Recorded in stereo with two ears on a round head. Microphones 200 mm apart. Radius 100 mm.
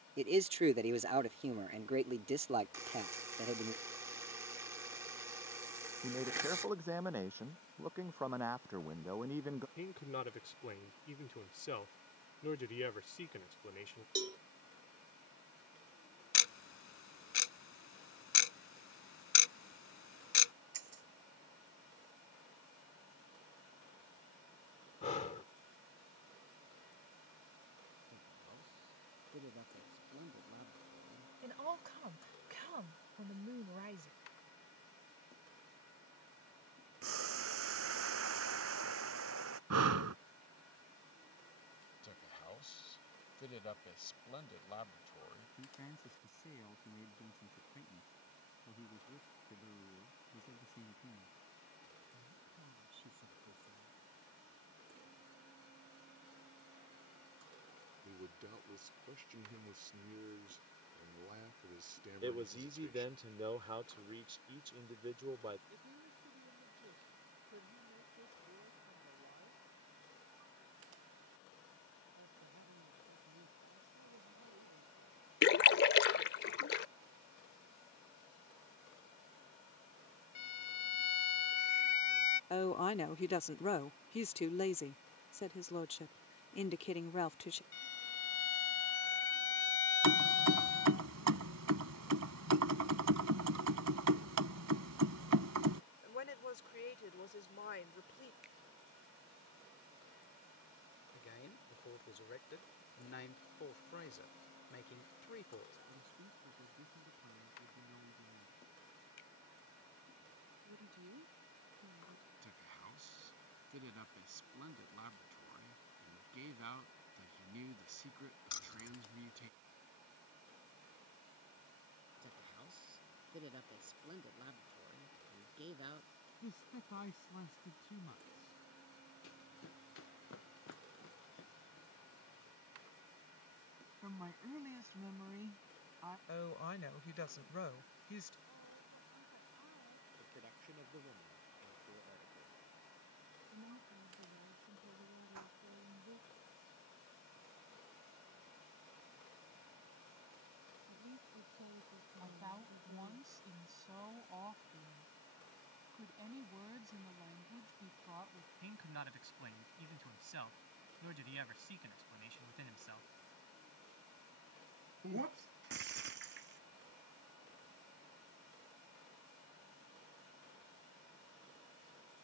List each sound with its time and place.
0.2 s a man speaking: 25° right (ahead or behind)
2.7 s a buzzer: 15° right (ahead or behind)
6.0 s a man speaking: 10° right (ahead or behind)
9.8 s a man speaking: 35° left (ahead or behind)
14.2 s a cowbell: 20° right (ahead or behind)
16.3 s ticking: 60° left (ahead or behind)
20.7 s breaking glass: 55° right (ahead or behind)
25.0 s breathing: 30° left (ahead or behind)
28.1 s a man speaking: 55° right (ahead or behind)
31.4 s a woman speaking: 40° right (ahead or behind)
37.0 s boiling: 70° right (ahead or behind)
39.7 s breathing: 80° right
42.0 s a man speaking: 25° left (ahead or behind)
45.6 s a man speaking: 15° left (ahead or behind)
52.1 s a woman speaking: 55° right (ahead or behind)
58.0 s a man speaking: 35° right (ahead or behind)
62.2 s a man speaking: 20° right (ahead or behind)
65.7 s a woman speaking: 50° right (ahead or behind)
72.1 s a man speaking: 80° right
75.4 s a splash: 45° left (ahead or behind)
80.3 s a violin: 85° left
82.5 s a woman speaking: 30° left (ahead or behind)
87.7 s a violin: 70° left (ahead or behind)
90.0 s keys jangling: 80° right
96.0 s a woman speaking: 50° left (ahead or behind)
98.4 s a finger snap: centre (ahead or behind)
101.1 s a man speaking: 50° left (ahead or behind)
105.9 s a man speaking: 70° right (ahead or behind)
109.2 s a finger snap: 55° left (ahead or behind)
110.7 s a woman speaking: 70° right (ahead or behind)
112.4 s a man speaking: 60° right (ahead or behind)
118.5 s keys jangling: 20° left (ahead or behind)
122.2 s a man speaking: 25° right (ahead or behind)
126.4 s a man speaking: 55° left (ahead or behind)
129.2 s running footsteps: 65° left (ahead or behind); by 132.6 s 55° left (ahead or behind)
134.0 s a woman speaking: 10° right (ahead or behind)
136.3 s a woman speaking: 55° left (ahead or behind)
138.4 s a woman speaking: 80° right
140.2 s a man speaking: 40° right (ahead or behind)
143.5 s a woman speaking: 65° right (ahead or behind)
145.3 s a whoosh: 85° right
150.9 s a woman speaking: 85° right
152.2 s a woman speaking: 15° right (ahead or behind)
158.6 s a man speaking: 70° right (ahead or behind)
165.0 s breaking glass: 50° right (ahead or behind)